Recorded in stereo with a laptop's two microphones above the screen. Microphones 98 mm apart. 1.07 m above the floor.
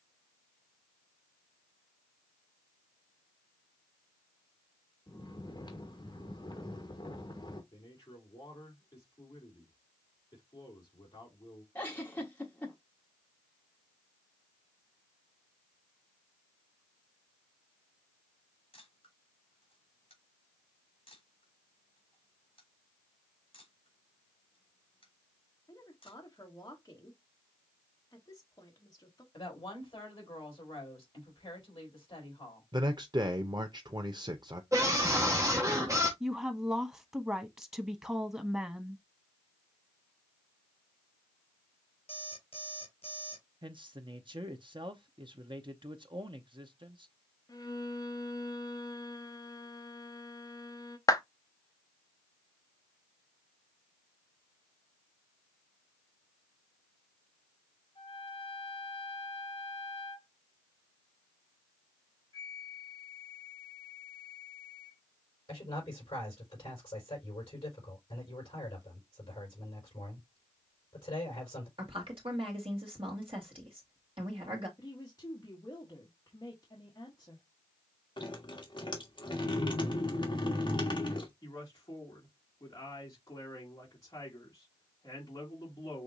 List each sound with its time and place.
5.1 s snoring: 45° left (ahead or behind), 1.2 m
7.7 s a man speaking: 40° left (ahead or behind), 3 m
11.8 s a giggle: 20° left (ahead or behind), 1.2 m
18.7 s a camera shutter: 60° left (ahead or behind), 3 m
25.7 s a woman speaking: 35° left (ahead or behind), 1.6 m
29.3 s a woman speaking: 50° left (ahead or behind), 4 m
32.7 s a man speaking: 45° right (ahead or behind), 0.7 m
34.7 s a scream: 30° right (ahead or behind), 0.7 m
36.2 s a woman speaking: 20° right (ahead or behind), 0.7 m
42.1 s an alarm clock: 75° left (ahead or behind), 3 m
43.6 s a man speaking: 50° right (ahead or behind), 0.7 m
47.5 s a violin: 40° left (ahead or behind), 0.7 m
51.1 s a clap: 35° left (ahead or behind), 0.7 m
58.0 s a trumpet: 60° left (ahead or behind), 3 m
62.3 s a flute: 55° right (ahead or behind), 1.7 m
65.5 s a man speaking: 45° left (ahead or behind), 4.5 m
71.8 s a woman speaking: 60° right (ahead or behind), 2.0 m
74.8 s a woman speaking: 35° left (ahead or behind), 1.2 m
78.2 s dripping: 50° left (ahead or behind), 1.3 m
81.4 s a man speaking: 35° left (ahead or behind), 2.5 m